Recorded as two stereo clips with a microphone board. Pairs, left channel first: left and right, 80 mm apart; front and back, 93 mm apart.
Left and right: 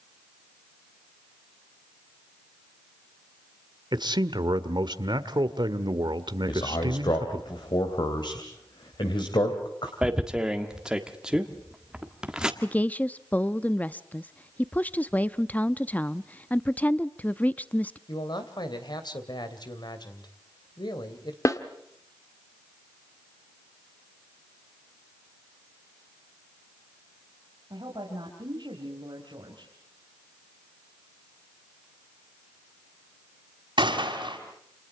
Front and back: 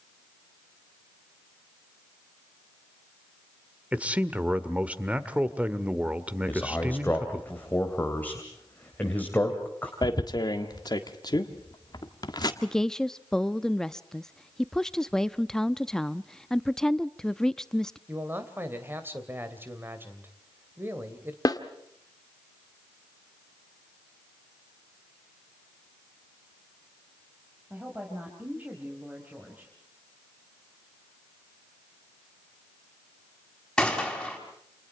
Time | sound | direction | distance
3.9 | a man speaking | 105° right | 1.7 m
6.5 | a man speaking | 70° left | 2.5 m
10.0 | tearing paper | 15° right | 1.7 m
12.6 | a woman speaking | 70° left | 0.5 m
18.1 | a man speaking | 115° left | 2.5 m
21.4 | a snare drum | 45° left | 1.4 m
27.7 | a woman speaking | 110° right | 4 m
33.8 | a gunshot | 85° right | 5 m